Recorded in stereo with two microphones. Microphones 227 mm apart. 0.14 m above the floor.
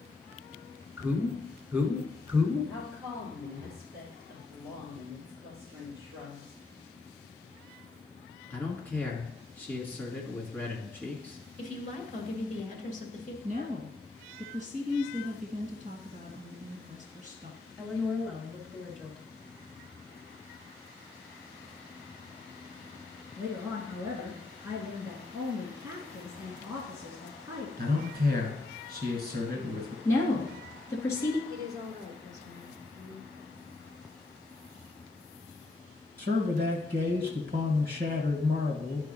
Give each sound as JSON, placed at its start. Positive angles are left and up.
{"t": 1.0, "sound": "a man speaking", "side_deg": -5, "distance_m": 1.3}
{"t": 2.7, "sound": "a woman speaking", "side_deg": -10, "distance_m": 3.5}
{"t": 8.5, "sound": "a man speaking", "side_deg": 10, "distance_m": 1.9}
{"t": 11.6, "sound": "a woman speaking", "side_deg": 35, "distance_m": 1.9}
{"t": 13.4, "sound": "a woman speaking", "side_deg": -35, "distance_m": 1.6}
{"t": 17.8, "sound": "a woman speaking", "side_deg": -5, "distance_m": 1.6}
{"t": 23.4, "sound": "a woman speaking", "side_deg": -15, "distance_m": 1.4}
{"t": 27.8, "sound": "a man speaking", "side_deg": -45, "distance_m": 1.4}
{"t": 30.1, "sound": "a woman speaking", "side_deg": 10, "distance_m": 2.0}
{"t": 31.5, "sound": "a woman speaking", "side_deg": -30, "distance_m": 2.5}
{"t": 36.2, "sound": "a man speaking", "side_deg": -45, "distance_m": 1.8}